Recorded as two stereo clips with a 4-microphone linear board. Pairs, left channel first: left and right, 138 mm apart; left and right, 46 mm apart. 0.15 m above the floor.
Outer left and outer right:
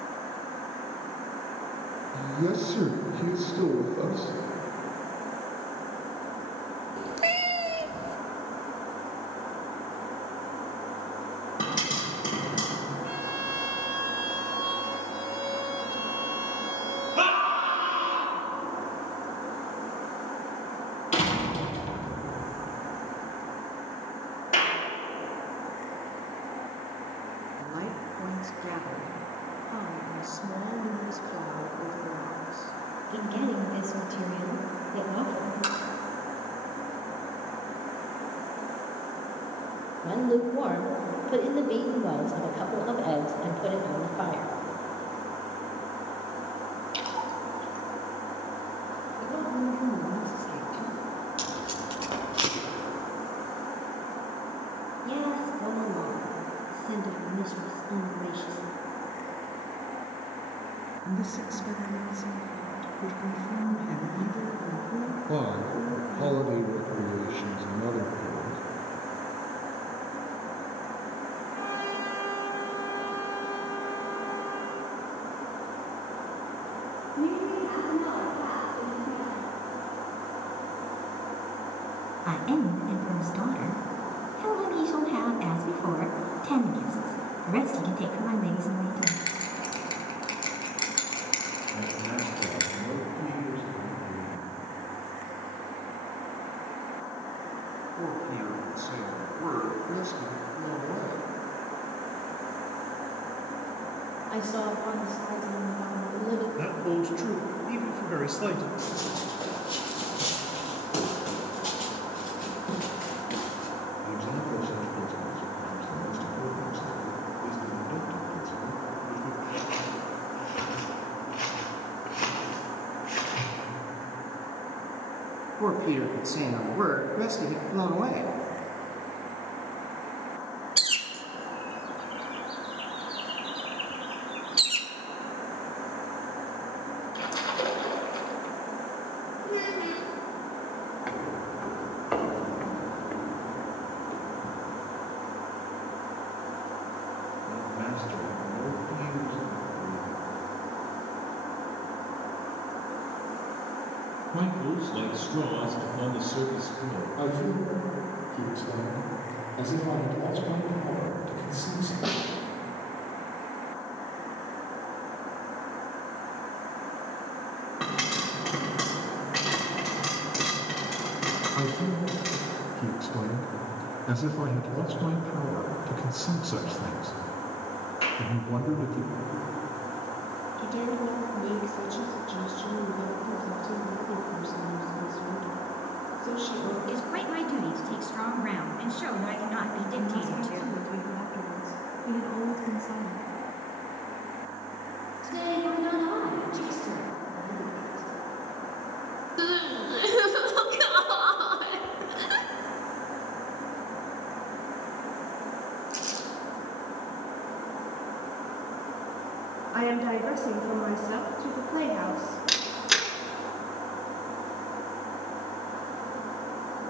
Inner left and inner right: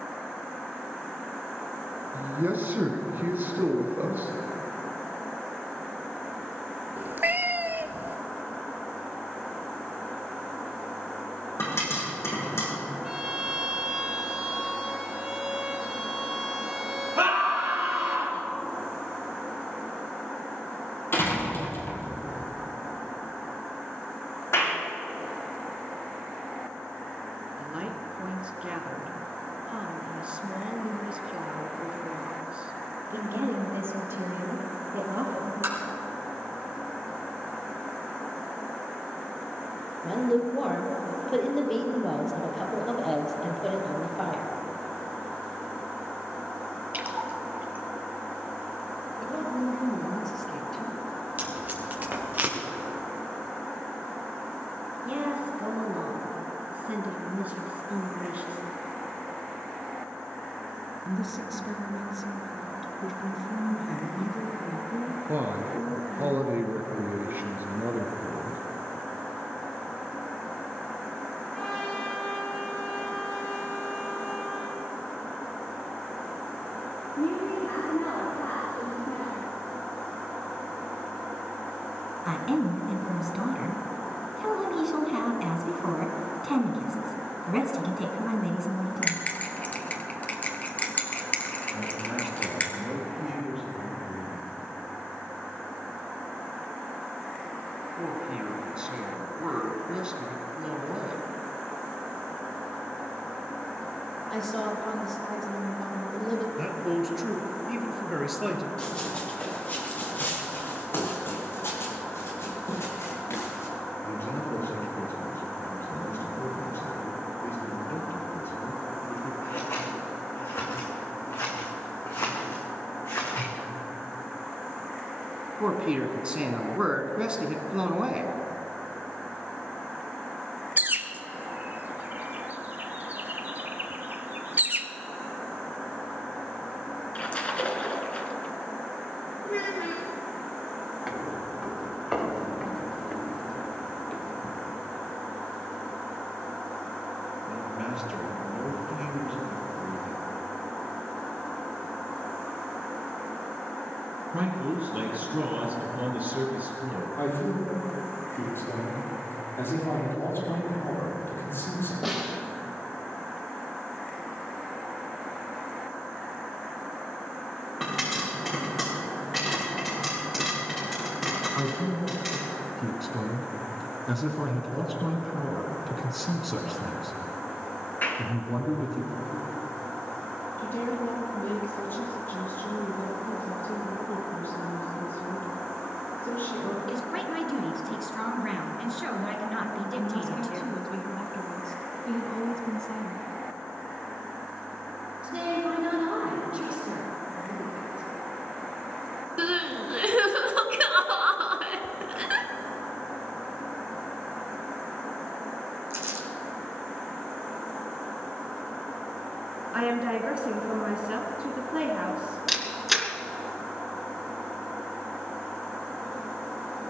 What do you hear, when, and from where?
2.1 s a man speaking: 50° right (ahead or behind), 2.5 m
7.0 s a cat meowing: 45° right (ahead or behind), 0.5 m
11.6 s a pop: 75° left (ahead or behind), 5 m
13.0 s a violin: 15° right (ahead or behind), 3.5 m
17.2 s a scream: 65° right (ahead or behind), 4 m
21.1 s a door slam: 60° left (ahead or behind), 3.5 m
24.5 s a clap: 75° left (ahead or behind), 6.5 m
27.6 s a woman speaking: 25° right (ahead or behind), 1.5 m
33.1 s a woman speaking: 70° right (ahead or behind), 4 m
35.6 s tapping: 70° right (ahead or behind), 3.5 m
40.0 s a woman speaking: 5° left (ahead or behind), 3 m
46.9 s a splash: 40° right (ahead or behind), 1.7 m
49.2 s a woman speaking: 10° left (ahead or behind), 3.5 m
51.4 s tape being pulled: 40° right (ahead or behind), 3.5 m
55.0 s a woman speaking: 40° right (ahead or behind), 2.5 m
61.0 s a woman speaking: centre (ahead or behind), 1.8 m
65.3 s a man speaking: 55° right (ahead or behind), 1.7 m
71.5 s a trumpet: 20° left (ahead or behind), 6 m
77.2 s a woman speaking: 60° left (ahead or behind), 2.5 m
82.2 s a woman speaking: 5° right (ahead or behind), 1.6 m
89.0 s a bell: 35° left (ahead or behind), 1.9 m
91.7 s a man speaking: 10° right (ahead or behind), 4.5 m
98.0 s a man speaking: 20° right (ahead or behind), 1.8 m
104.3 s a woman speaking: 10° left (ahead or behind), 5 m
106.6 s a man speaking: 5° right (ahead or behind), 2 m
108.8 s running footsteps: 25° left (ahead or behind), 6 m; by 113.7 s 85° left, 8.5 m
114.0 s a man speaking: 60° left (ahead or behind), 3 m
119.4 s scissors: 75° left (ahead or behind), 3 m
125.6 s a man speaking: 25° right (ahead or behind), 1.1 m
130.8 s a bird: 45° right (ahead or behind), 0.9 m
137.2 s a splash: 30° left (ahead or behind), 1.4 m
139.4 s a child speaking: 45° left (ahead or behind), 1.2 m
141.1 s footsteps: 5° right (ahead or behind), 4 m; by 144.8 s 30° left (ahead or behind), 3 m
147.5 s a man speaking: 15° right (ahead or behind), 3.5 m
154.3 s a man speaking: 45° right (ahead or behind), 2.0 m
157.2 s a man speaking: 65° left (ahead or behind), 5.5 m
162.0 s a snare drum: centre (ahead or behind), 3.5 m
167.8 s a pop: centre (ahead or behind), 6 m
171.6 s a man speaking: centre (ahead or behind), 1.6 m
178.0 s a clap: 45° left (ahead or behind), 2.5 m
180.6 s a woman speaking: 50° left (ahead or behind), 4 m
186.9 s a woman speaking: 5° left (ahead or behind), 2.5 m
189.9 s a woman speaking: 15° left (ahead or behind), 1.2 m
195.2 s a woman speaking: 25° right (ahead or behind), 5 m
199.4 s crying: 30° right (ahead or behind), 1.1 m
205.9 s crumpling: 70° right (ahead or behind), 2 m
209.7 s a woman speaking: 25° right (ahead or behind), 1.3 m
212.5 s a camera shutter: 5° right (ahead or behind), 2 m